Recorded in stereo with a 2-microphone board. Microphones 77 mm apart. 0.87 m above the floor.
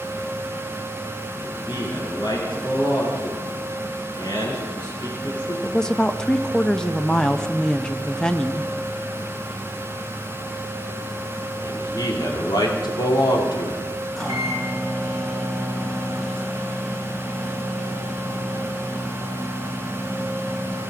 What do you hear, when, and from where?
1.4 s a man speaking: 70° left (ahead or behind), 9 m
5.6 s a woman speaking: 10° left (ahead or behind), 0.6 m
11.6 s a man speaking: 70° left (ahead or behind), 2.5 m
14.2 s a microwave: 5° left (ahead or behind), 6.5 m